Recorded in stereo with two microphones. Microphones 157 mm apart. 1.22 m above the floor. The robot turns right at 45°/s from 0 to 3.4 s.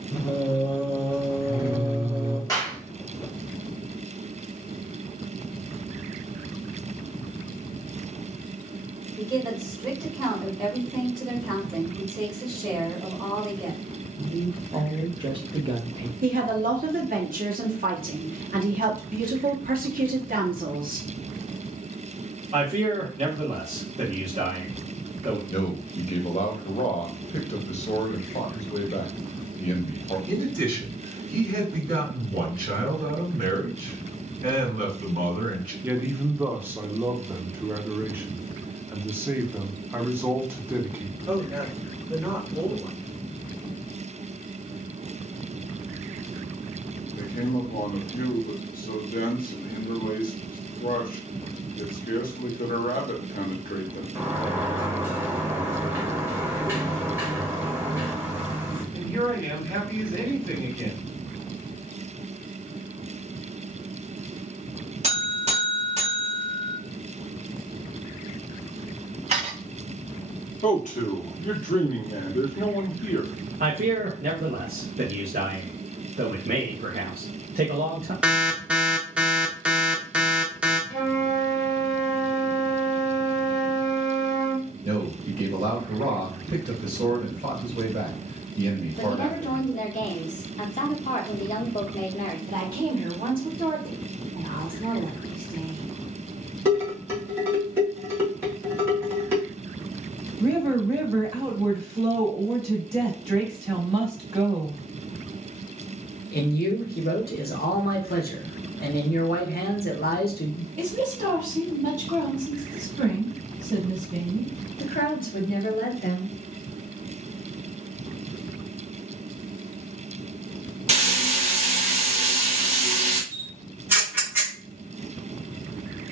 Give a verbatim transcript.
They give a strict account of everything to their captain, who takes a share of all they get. We've only just begun. He had a lot of adventures and fighting, and he helped beautiful persecuted damsels. I fear, nevertheless, that he is dying. Though no, he gave a loud hurrah, picked up his sword, and fought his way back. The enemy. In addition, he had begotten one child out of marriage, and left the mother and ch- Yet even thus I loved them to adoration, and to save them I resolved to dedicate. Oh no, the not old one. They came upon a few, but so dense and interlaced with brush, that scarcely could a rabbit penetrate them. And here I am, happy as anything again. Oh, two, you're dreaming, man. There's no one here. I fear, nevertheless, that he is dying. Though it may, perhaps, take a long time. No, he gave a loud hurrah, picked up his sword, and fought his way back. The enemy but he never after. joined in their games, and sat apart when the young folk made merry. But I came here once with Dorothy, and all's no lovely stay. River, river, outward flow, or to death Drakestail must go. In you, he wrote, is all my pleasure, and in your white hands it lies to... Is Miss Darcy much grown since the spring? Said Miss Vane. The crowds would never let them.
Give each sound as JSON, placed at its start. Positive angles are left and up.
{"t": 0.1, "sound": "singing", "azimuth_deg": 125, "distance_m": 1.4}
{"t": 2.5, "sound": "a clap", "side_deg": 25, "distance_m": 1.6}
{"t": 9.2, "sound": "a woman speaking", "side_deg": -25, "distance_m": 1.8}
{"t": 14.2, "sound": "a man speaking", "side_deg": -30, "distance_m": 1.0}
{"t": 16.2, "sound": "a woman speaking", "side_deg": -65, "distance_m": 1.0}
{"t": 22.5, "sound": "a man speaking", "side_deg": -45, "distance_m": 1.4}
{"t": 25.5, "sound": "a man speaking", "side_deg": 45, "distance_m": 0.8}
{"t": 30.3, "sound": "a man speaking", "side_deg": -65, "distance_m": 2.0}
{"t": 35.8, "sound": "a man speaking", "side_deg": -15, "distance_m": 0.6}
{"t": 41.3, "sound": "a woman speaking", "side_deg": -20, "distance_m": 1.3}
{"t": 47.2, "sound": "a man speaking", "side_deg": 65, "distance_m": 0.7}
{"t": 54.1, "sound": "a sliding door", "side_deg": -15, "distance_m": 1.0}
{"t": 58.9, "sound": "a man speaking", "side_deg": -65, "distance_m": 2.0}
{"t": 65.0, "sound": "a buzzer", "side_deg": -45, "distance_m": 1.3}
{"t": 69.3, "sound": "a camera shutter", "side_deg": -40, "distance_m": 1.2}
{"t": 70.6, "sound": "a man speaking", "side_deg": 55, "distance_m": 0.7}
{"t": 73.6, "sound": "a man speaking", "side_deg": -70, "distance_m": 0.7}
{"t": 78.2, "sound": "an alarm", "side_deg": -10, "distance_m": 0.6}
{"t": 80.9, "sound": "a flute", "side_deg": 0, "distance_m": 1.1}
{"t": 84.8, "sound": "a man speaking", "side_deg": -50, "distance_m": 2.0}
{"t": 89.0, "sound": "a woman speaking", "side_deg": 50, "distance_m": 0.8}
{"t": 92.5, "sound": "a woman speaking", "side_deg": -65, "distance_m": 1.2}
{"t": 96.7, "sound": "dishes clattering", "side_deg": -15, "distance_m": 1.4}
{"t": 100.4, "sound": "a woman speaking", "side_deg": -40, "distance_m": 1.9}
{"t": 106.3, "sound": "a man speaking", "side_deg": 85, "distance_m": 0.7}
{"t": 110.8, "sound": "a woman speaking", "side_deg": -55, "distance_m": 2.0}
{"t": 114.8, "sound": "a woman speaking", "side_deg": 65, "distance_m": 0.9}
{"t": 120.9, "sound": "frying", "side_deg": -45, "distance_m": 0.8}
{"t": 123.3, "sound": "a camera shutter", "side_deg": -15, "distance_m": 1.2}